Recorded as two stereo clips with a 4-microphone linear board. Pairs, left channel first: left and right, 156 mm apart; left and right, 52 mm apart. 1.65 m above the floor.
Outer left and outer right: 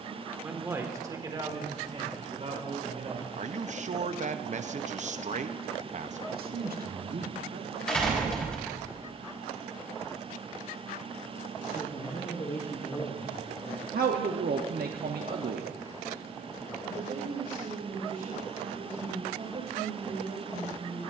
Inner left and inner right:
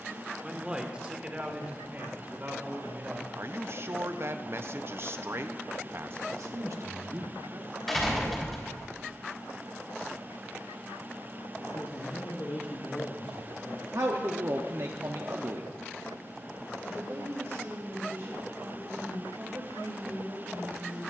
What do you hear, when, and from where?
0.4 s a man speaking: 10° right (ahead or behind), 1.5 m; by 3.3 s 50° right (ahead or behind), 2 m
3.4 s a man speaking: 50° right (ahead or behind), 0.6 m
6.3 s a man speaking: 80° right, 1.3 m
7.9 s a door slam: 5° left (ahead or behind), 3 m
11.7 s a man speaking: 45° left (ahead or behind), 1.3 m
13.9 s a man speaking: 75° right (ahead or behind), 0.7 m
16.8 s a woman speaking: 60° right (ahead or behind), 2.5 m